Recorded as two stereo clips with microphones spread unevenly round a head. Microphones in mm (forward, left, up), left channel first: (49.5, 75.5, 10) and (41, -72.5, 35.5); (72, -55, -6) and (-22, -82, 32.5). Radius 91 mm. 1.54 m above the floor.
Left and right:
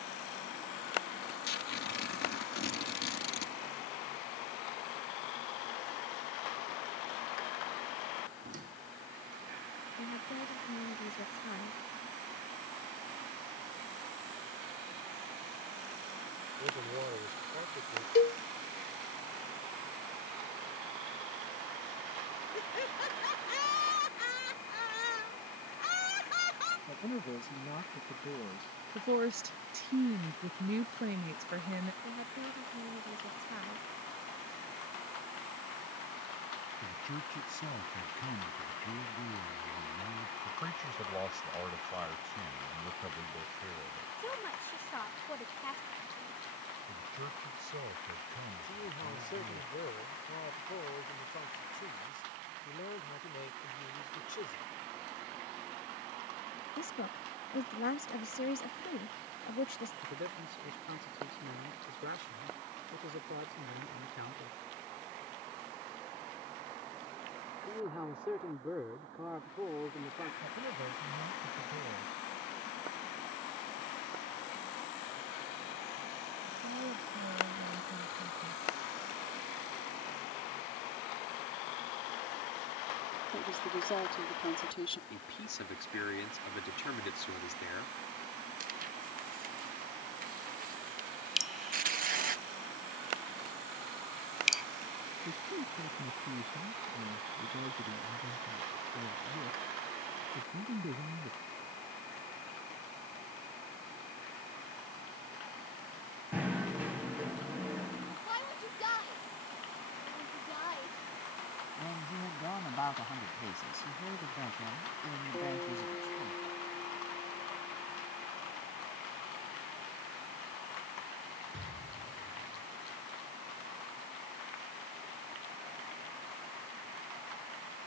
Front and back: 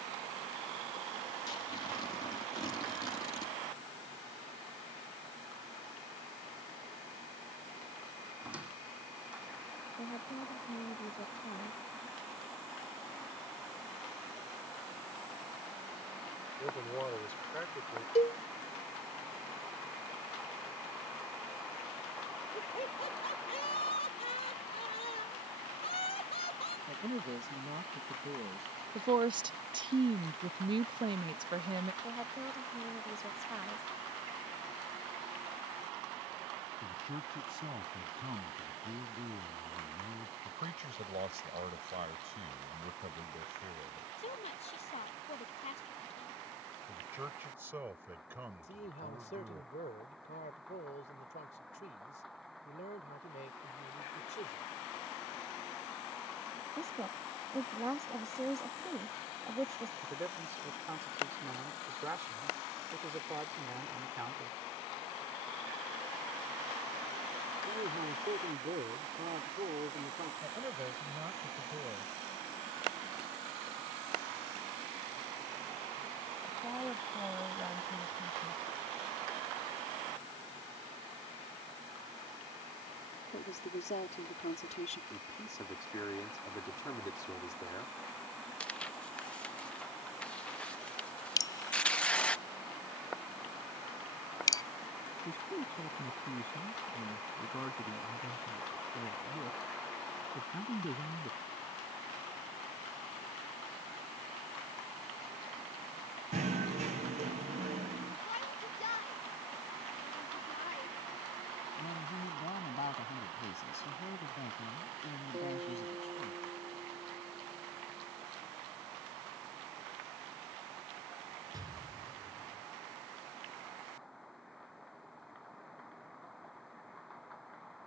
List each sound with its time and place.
1.4 s tearing paper: 85° left
8.4 s a squeak: 105° right
10.0 s a woman speaking: 70° left
16.6 s a man speaking: 60° right
18.1 s a cowbell: 75° left
22.5 s laughter: 70° left
26.9 s a man speaking: 150° left
28.9 s a woman speaking: 130° right
32.0 s a woman speaking: 100° right
36.8 s a man speaking: 135° left
40.5 s a man speaking: straight behind
44.2 s a woman speaking: 10° left
46.9 s a man speaking: 100° right
48.6 s a man speaking: 55° left
56.8 s a woman speaking: 120° left
60.0 s a man speaking: 100° right
67.7 s a man speaking: 175° right
70.4 s a man speaking: 115° right
76.4 s a woman speaking: 80° right
83.3 s a woman speaking: 30° left
85.1 s a man speaking: 95° left
88.6 s tearing paper: 65° right
91.4 s dripping: 35° right
95.2 s a man speaking: 55° right
106.3 s knocking: 175° right
108.3 s a shout: 30° left
111.8 s a man speaking: 15° left
115.3 s a guitar: 165° left
121.5 s an explosion: 120° right